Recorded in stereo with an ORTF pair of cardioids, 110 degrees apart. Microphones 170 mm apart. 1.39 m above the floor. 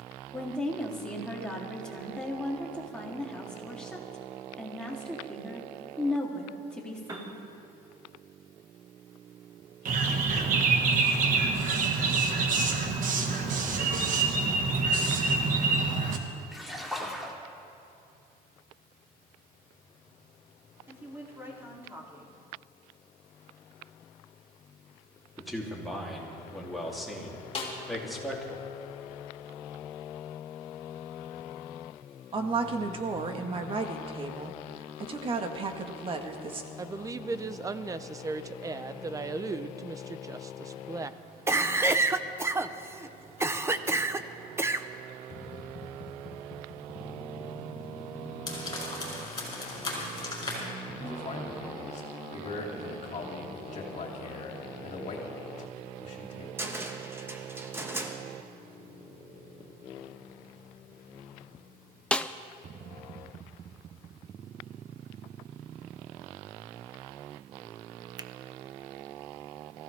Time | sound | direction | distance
0.3 | a woman speaking | 5° left | 3.5 m
7.1 | a piano | 20° right | 1.9 m
9.8 | a bird | 50° right | 1.8 m
16.5 | a splash | straight ahead | 2 m
20.9 | a woman speaking | 15° right | 3.5 m
25.4 | a man speaking | straight ahead | 3.5 m
27.6 | a snare drum | 35° left | 3 m
32.3 | a woman speaking | 30° right | 1.7 m
36.8 | a woman speaking | 20° right | 0.7 m
41.5 | a cough | 15° right | 0.9 m
48.5 | frying | 25° left | 6 m
51.0 | a man speaking | 45° left | 3.5 m
56.6 | a cupboard door | 15° right | 1.5 m
62.1 | a snare drum | 5° left | 0.5 m
68.2 | a finger snap | 25° right | 0.5 m